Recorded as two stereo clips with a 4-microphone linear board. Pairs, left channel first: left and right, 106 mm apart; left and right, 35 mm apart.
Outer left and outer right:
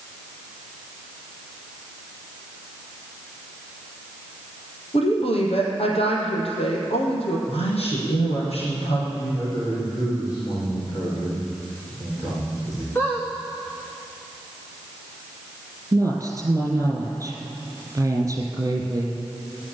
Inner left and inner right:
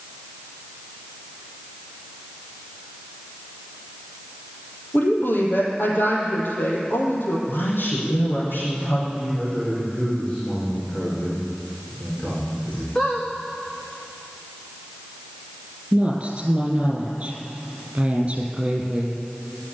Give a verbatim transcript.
Would you believe it? I dined here today only to Why should interruption come to you at the blue this morning, Peregrine? Went on the witch. Not to my knowledge, I answered gravely.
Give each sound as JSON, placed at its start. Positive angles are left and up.
{"t": 4.9, "sound": "a woman speaking", "side_deg": 70, "distance_m": 4.0}
{"t": 7.5, "sound": "a woman speaking", "side_deg": 75, "distance_m": 5.0}
{"t": 9.1, "sound": "a man speaking", "side_deg": 35, "distance_m": 7.5}
{"t": 12.9, "sound": "a squeak", "side_deg": 20, "distance_m": 4.5}
{"t": 15.9, "sound": "a woman speaking", "side_deg": -30, "distance_m": 3.5}